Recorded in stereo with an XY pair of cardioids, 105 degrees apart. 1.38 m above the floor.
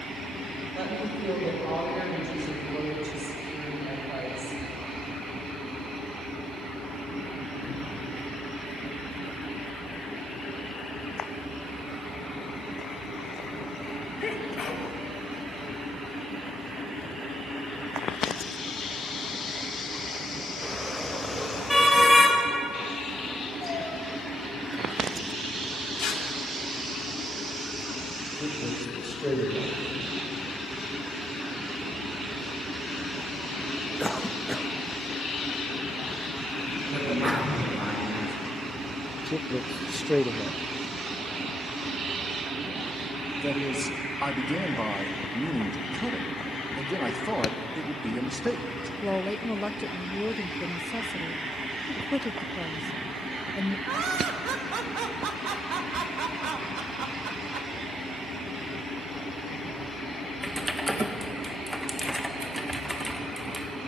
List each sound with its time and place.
0.8 s a woman speaking: 55° right, 7 m
7.6 s breathing: 65° left, 2.5 m
14.2 s a sneeze: 40° left, 3.5 m
20.6 s a car horn: 5° left, 3.5 m
23.6 s a cat meowing: 35° left, 6 m
26.0 s tearing paper: 70° left, 3 m
28.4 s a man speaking: straight ahead, 6 m
34.0 s a cough: 5° left, 0.7 m
36.9 s a man speaking: 55° right, 10 m
39.3 s a man speaking: 5° left, 0.6 m
43.4 s a man speaking: 5° right, 1.9 m
49.0 s a woman speaking: 10° left, 0.7 m
53.9 s laughter: 70° right, 2 m
60.4 s typing on a keyboard: 15° right, 1.9 m